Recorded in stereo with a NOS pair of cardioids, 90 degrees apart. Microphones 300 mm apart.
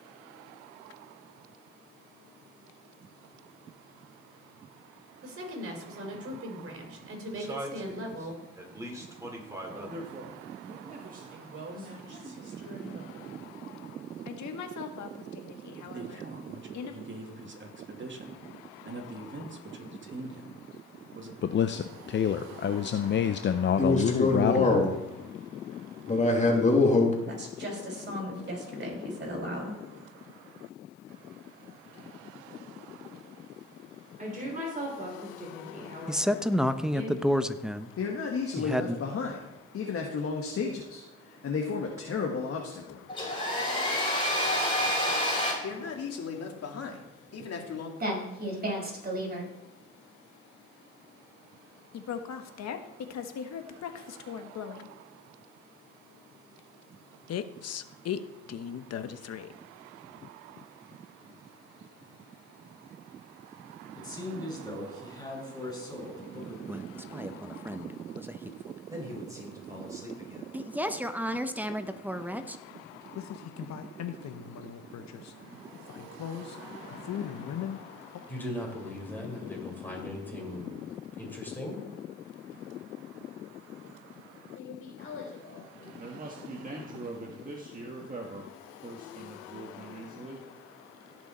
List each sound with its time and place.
5.2 s a woman speaking: 45° right, 4 m
7.3 s a man speaking: 10° right, 4 m
9.7 s a man speaking: 30° right, 1.9 m
11.3 s a woman speaking: 40° right, 5 m
14.2 s a woman speaking: 70° left, 2.0 m
15.9 s a man speaking: 40° right, 2.5 m
21.4 s a man speaking: 40° left, 0.6 m
23.8 s a man speaking: 25° left, 2.5 m
27.3 s a woman speaking: 35° right, 6 m
34.2 s a woman speaking: 25° right, 3.5 m
36.1 s a man speaking: straight ahead, 0.8 m
38.0 s a man speaking: 50° left, 1.6 m
43.1 s a hair dryer: 15° left, 5 m
45.6 s a man speaking: 55° left, 2.5 m
48.0 s a woman speaking: 30° right, 5.5 m
51.9 s a woman speaking: 65° left, 1.5 m
57.3 s a woman speaking: 55° left, 1.0 m
64.0 s a man speaking: 15° left, 6 m
66.7 s a man speaking: 5° right, 1.2 m
68.9 s a man speaking: 10° right, 5.5 m
70.5 s a woman speaking: 5° right, 0.8 m
73.2 s a man speaking: 65° left, 1.0 m
78.3 s a man speaking: 5° left, 4.5 m
84.5 s a woman speaking: 45° left, 4 m
86.0 s a man speaking: 25° right, 1.5 m